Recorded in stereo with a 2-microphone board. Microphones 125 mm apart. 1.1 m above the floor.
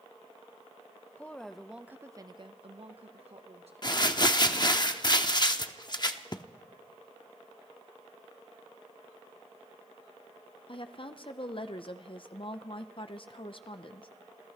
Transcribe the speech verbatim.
Pour over one cup of vinegar and one cup of hot water. I have found several letters of his among my father's correspondence.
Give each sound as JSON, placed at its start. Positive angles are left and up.
{"t": 1.2, "sound": "a woman speaking", "side_deg": 15, "distance_m": 1.0}
{"t": 3.8, "sound": "crumpling", "side_deg": 35, "distance_m": 0.7}
{"t": 10.7, "sound": "a woman speaking", "side_deg": 50, "distance_m": 0.7}